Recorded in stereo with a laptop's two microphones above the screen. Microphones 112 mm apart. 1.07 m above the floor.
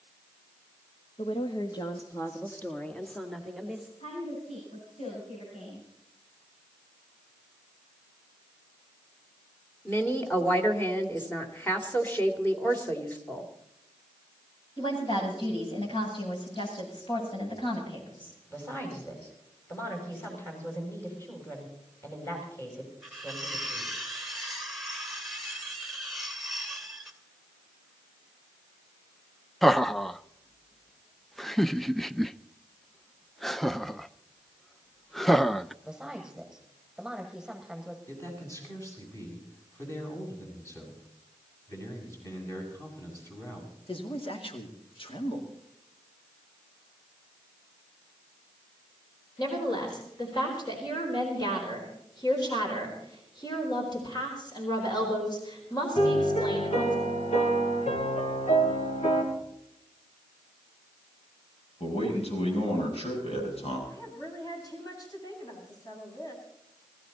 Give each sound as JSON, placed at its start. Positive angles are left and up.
{"t": 1.2, "sound": "a woman speaking", "side_deg": 55, "distance_m": 1.3}
{"t": 4.0, "sound": "a woman speaking", "side_deg": 70, "distance_m": 6.5}
{"t": 9.8, "sound": "a woman speaking", "side_deg": 20, "distance_m": 3.0}
{"t": 14.8, "sound": "a woman speaking", "side_deg": 50, "distance_m": 7.5}
{"t": 18.5, "sound": "a woman speaking", "side_deg": 20, "distance_m": 7.0}
{"t": 23.0, "sound": "cutlery clinking", "side_deg": 0, "distance_m": 2.5}
{"t": 29.6, "sound": "laughter", "side_deg": 0, "distance_m": 0.5}
{"t": 35.8, "sound": "a woman speaking", "side_deg": -5, "distance_m": 6.5}
{"t": 38.1, "sound": "a man speaking", "side_deg": 25, "distance_m": 7.5}
{"t": 43.9, "sound": "a man speaking", "side_deg": 55, "distance_m": 2.5}
{"t": 49.4, "sound": "a woman speaking", "side_deg": 40, "distance_m": 4.5}
{"t": 56.0, "sound": "a piano", "side_deg": 70, "distance_m": 3.5}
{"t": 61.8, "sound": "a man speaking", "side_deg": 65, "distance_m": 6.5}
{"t": 63.9, "sound": "a woman speaking", "side_deg": 35, "distance_m": 7.0}